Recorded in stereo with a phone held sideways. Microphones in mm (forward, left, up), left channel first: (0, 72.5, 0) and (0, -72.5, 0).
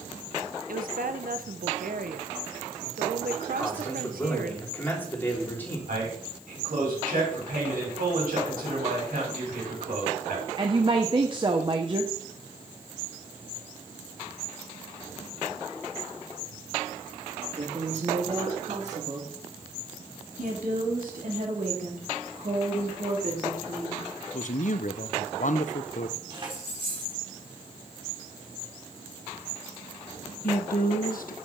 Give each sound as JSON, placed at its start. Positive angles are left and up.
{"t": 0.7, "sound": "a woman speaking", "side_deg": -80, "distance_m": 1.0}
{"t": 3.5, "sound": "a man speaking", "side_deg": 15, "distance_m": 4.0}
{"t": 5.9, "sound": "a man speaking", "side_deg": -80, "distance_m": 5.0}
{"t": 10.6, "sound": "a woman speaking", "side_deg": -35, "distance_m": 0.9}
{"t": 17.6, "sound": "a woman speaking", "side_deg": -50, "distance_m": 2.5}
{"t": 20.4, "sound": "a woman speaking", "side_deg": -70, "distance_m": 3.0}
{"t": 24.3, "sound": "a man speaking", "side_deg": 60, "distance_m": 0.7}
{"t": 26.3, "sound": "keys jangling", "side_deg": -35, "distance_m": 3.0}
{"t": 30.4, "sound": "a woman speaking", "side_deg": 75, "distance_m": 1.1}